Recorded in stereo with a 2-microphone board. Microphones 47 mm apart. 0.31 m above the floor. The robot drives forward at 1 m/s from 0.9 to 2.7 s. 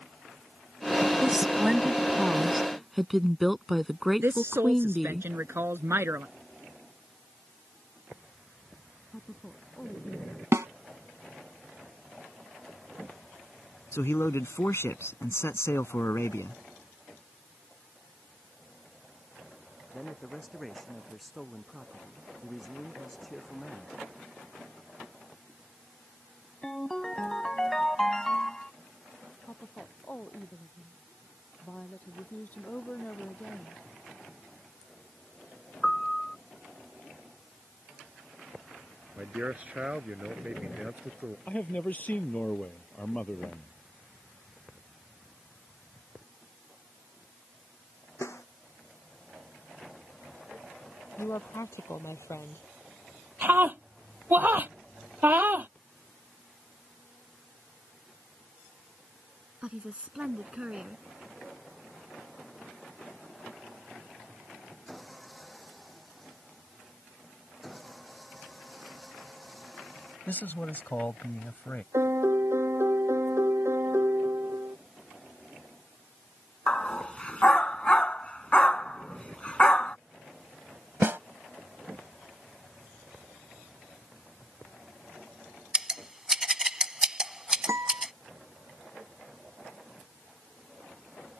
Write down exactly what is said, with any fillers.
This splendid palace had been built by the grateful this queen bee. This soul suspension recalls Miterland. So he loaded four ships and set sail for Arabia. Then at the restoration of their stolen property, he resumed his cheerful manner. Papa fought all evil of him. Violet had refused him over and over again. My dearest child, you know it made me dance with the... I have never seen Norway, our motherland. You are practical, my friend. Ha! Wah! Ha! But he's a splendid courier. This is what is called being afraid.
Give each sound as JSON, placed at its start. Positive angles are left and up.
{"t": 1.2, "sound": "a woman speaking", "side_deg": -5}
{"t": 4.2, "sound": "a woman speaking", "side_deg": -55}
{"t": 9.1, "sound": "a woman speaking", "side_deg": 25}
{"t": 10.5, "sound": "a snare drum", "side_deg": -75}
{"t": 13.9, "sound": "a man speaking", "side_deg": 70}
{"t": 19.9, "sound": "a man speaking", "side_deg": 10}
{"t": 26.6, "sound": "a ringtone", "side_deg": 15}
{"t": 29.5, "sound": "a woman speaking", "side_deg": 40}
{"t": 35.8, "sound": "a piano", "side_deg": 5}
{"t": 39.2, "sound": "a man speaking", "side_deg": -30}
{"t": 41.5, "sound": "a man speaking", "side_deg": 35}
{"t": 48.2, "sound": "a snare drum", "side_deg": 80}
{"t": 51.2, "sound": "a woman speaking", "side_deg": 75}
{"t": 53.4, "sound": "a scream", "side_deg": -40}
{"t": 59.6, "sound": "a woman speaking", "side_deg": -25}
{"t": 64.9, "sound": "sawing", "side_deg": 0}
{"t": 70.3, "sound": "a man speaking", "side_deg": 40}
{"t": 71.9, "sound": "a piano", "side_deg": -65}
{"t": 76.7, "sound": "a dog barking", "side_deg": 25}
{"t": 81.0, "sound": "a snare drum", "side_deg": -50}
{"t": 85.7, "sound": "scissors", "side_deg": -15}
{"t": 87.7, "sound": "a guitar", "side_deg": -85}